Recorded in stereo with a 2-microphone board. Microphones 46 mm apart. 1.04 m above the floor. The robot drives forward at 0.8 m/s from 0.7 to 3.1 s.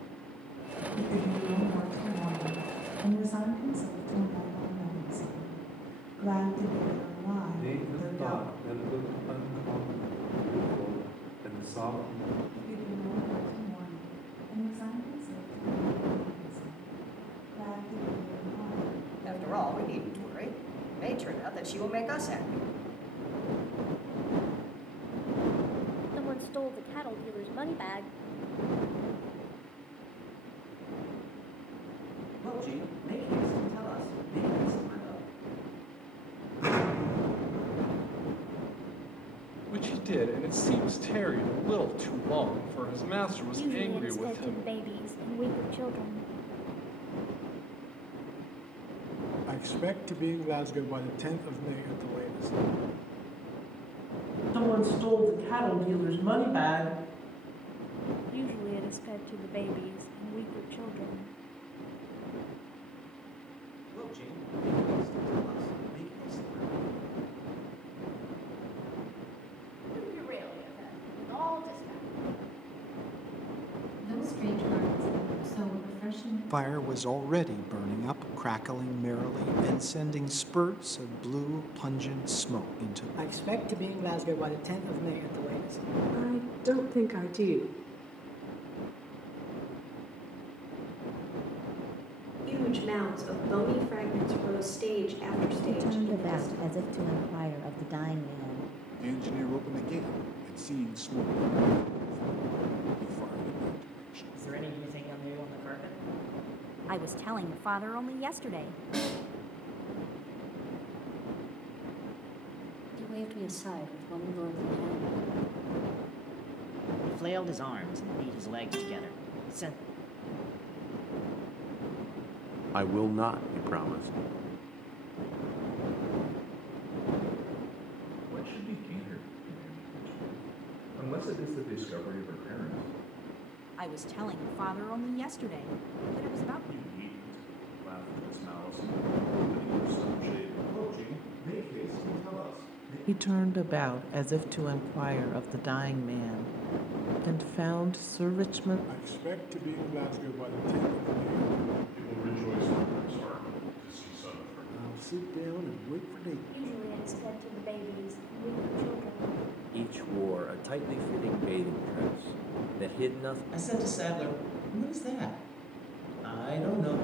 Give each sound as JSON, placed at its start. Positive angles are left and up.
{"t": 1.0, "sound": "a woman speaking", "side_deg": -65, "distance_m": 6.5}
{"t": 7.5, "sound": "a man speaking", "side_deg": -45, "distance_m": 4.0}
{"t": 12.5, "sound": "a woman speaking", "side_deg": -65, "distance_m": 6.0}
{"t": 19.2, "sound": "a man speaking", "side_deg": 5, "distance_m": 3.5}
{"t": 26.2, "sound": "a woman speaking", "side_deg": 40, "distance_m": 0.8}
{"t": 32.4, "sound": "a man speaking", "side_deg": -55, "distance_m": 9.0}
{"t": 36.6, "sound": "an explosion", "side_deg": -90, "distance_m": 6.5}
{"t": 39.7, "sound": "a man speaking", "side_deg": 30, "distance_m": 1.4}
{"t": 43.5, "sound": "a woman speaking", "side_deg": -45, "distance_m": 1.2}
{"t": 49.5, "sound": "a man speaking", "side_deg": -75, "distance_m": 1.4}
{"t": 54.5, "sound": "a woman speaking", "side_deg": -45, "distance_m": 7.5}
{"t": 58.3, "sound": "a woman speaking", "side_deg": 45, "distance_m": 0.7}
{"t": 63.9, "sound": "a man speaking", "side_deg": 5, "distance_m": 5.0}
{"t": 69.9, "sound": "a woman speaking", "side_deg": -75, "distance_m": 6.0}
{"t": 74.0, "sound": "a woman speaking", "side_deg": -5, "distance_m": 10.0}
{"t": 76.5, "sound": "a man speaking", "side_deg": 0, "distance_m": 0.6}
{"t": 83.2, "sound": "a man speaking", "side_deg": -70, "distance_m": 1.7}
{"t": 86.1, "sound": "a woman speaking", "side_deg": -75, "distance_m": 1.2}
{"t": 92.5, "sound": "a woman speaking", "side_deg": -10, "distance_m": 3.5}
{"t": 95.7, "sound": "a woman speaking", "side_deg": -65, "distance_m": 0.7}
{"t": 99.0, "sound": "a man speaking", "side_deg": -15, "distance_m": 1.6}
{"t": 104.3, "sound": "a man speaking", "side_deg": -80, "distance_m": 5.0}
{"t": 106.9, "sound": "a woman speaking", "side_deg": -45, "distance_m": 0.6}
{"t": 108.9, "sound": "a snare drum", "side_deg": 10, "distance_m": 4.0}
{"t": 113.0, "sound": "a woman speaking", "side_deg": -5, "distance_m": 2.0}
{"t": 117.1, "sound": "a man speaking", "side_deg": -15, "distance_m": 1.0}
{"t": 118.7, "sound": "a guitar", "side_deg": -15, "distance_m": 1.6}
{"t": 122.7, "sound": "a man speaking", "side_deg": -55, "distance_m": 0.5}
{"t": 128.3, "sound": "a man speaking", "side_deg": -65, "distance_m": 4.0}
{"t": 133.8, "sound": "a woman speaking", "side_deg": -5, "distance_m": 1.2}
{"t": 136.7, "sound": "a man speaking", "side_deg": -55, "distance_m": 3.5}
{"t": 140.7, "sound": "a man speaking", "side_deg": -85, "distance_m": 8.0}
{"t": 143.1, "sound": "a woman speaking", "side_deg": -45, "distance_m": 0.6}
{"t": 148.9, "sound": "a man speaking", "side_deg": -70, "distance_m": 1.9}
{"t": 151.9, "sound": "a man speaking", "side_deg": -35, "distance_m": 5.5}
{"t": 154.7, "sound": "a man speaking", "side_deg": -70, "distance_m": 1.7}
{"t": 156.5, "sound": "a woman speaking", "side_deg": -80, "distance_m": 4.0}
{"t": 159.7, "sound": "a man speaking", "side_deg": -50, "distance_m": 1.1}
{"t": 163.5, "sound": "a woman speaking", "side_deg": 5, "distance_m": 6.0}